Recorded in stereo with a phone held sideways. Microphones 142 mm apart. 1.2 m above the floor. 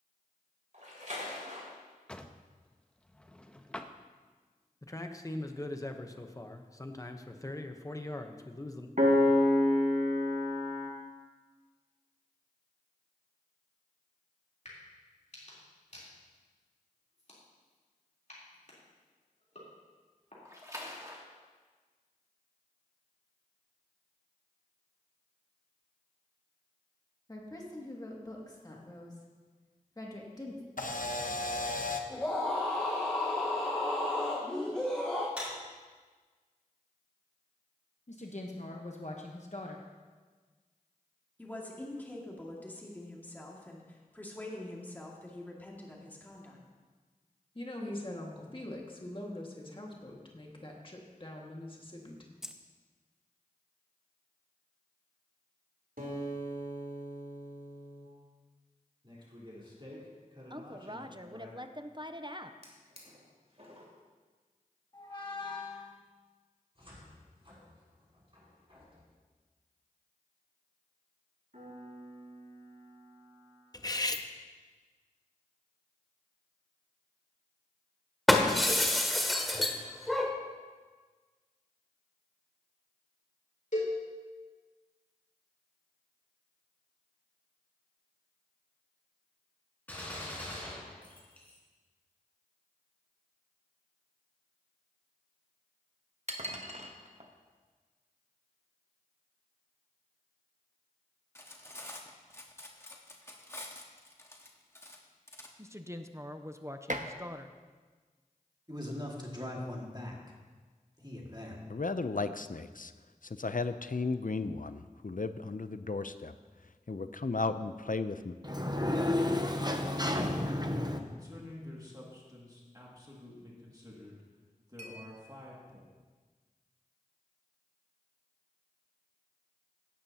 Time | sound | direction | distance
0.7 | a splash | 60° right (ahead or behind) | 3.5 m
2.1 | a drawer | 5° left (ahead or behind) | 0.6 m
4.8 | a man speaking | 25° left (ahead or behind) | 0.9 m
9.0 | a piano | 55° right (ahead or behind) | 1.4 m
14.7 | a crack | 55° left (ahead or behind) | 3.5 m
20.4 | a splash | 20° right (ahead or behind) | 1.6 m
27.3 | a woman speaking | 25° left (ahead or behind) | 2 m
30.8 | a camera shutter | 70° left (ahead or behind) | 0.8 m
32.1 | a scream | 5° left (ahead or behind) | 1.3 m
35.4 | a clap | 10° right (ahead or behind) | 6 m
38.1 | a woman speaking | 55° left (ahead or behind) | 1.0 m
41.4 | a woman speaking | 10° left (ahead or behind) | 2 m
47.5 | a woman speaking | 35° left (ahead or behind) | 1.8 m
52.4 | keys jangling | 5° right (ahead or behind) | 0.7 m
56.0 | a guitar | 85° right | 3.5 m
59.0 | a man speaking | 35° right (ahead or behind) | 4 m
60.5 | a woman speaking | 30° right (ahead or behind) | 0.6 m
62.6 | a drawer | 45° right (ahead or behind) | 2.5 m
64.9 | a squeak | 30° left (ahead or behind) | 1.6 m
66.8 | a cupboard door | 40° right (ahead or behind) | 6.5 m
71.5 | a piano | 60° right (ahead or behind) | 6.5 m
73.7 | cutlery clinking | 25° left (ahead or behind) | 0.6 m
78.3 | breaking glass | centre (ahead or behind) | 1.1 m
83.7 | a cowbell | 60° left (ahead or behind) | 4.5 m
89.9 | a gunshot | 10° left (ahead or behind) | 3 m
96.3 | dishes clattering | 50° right (ahead or behind) | 1.0 m
101.3 | cutlery clinking | 20° left (ahead or behind) | 1.1 m
105.6 | a woman speaking | 20° right (ahead or behind) | 0.6 m
106.9 | dishes clattering | 60° right (ahead or behind) | 0.7 m
108.7 | a man speaking | 30° right (ahead or behind) | 2.0 m
111.7 | a man speaking | 65° left (ahead or behind) | 0.5 m
118.4 | a sliding door | 30° right (ahead or behind) | 0.7 m
121.1 | a man speaking | 25° right (ahead or behind) | 2 m
124.8 | a clink | 55° right (ahead or behind) | 1.7 m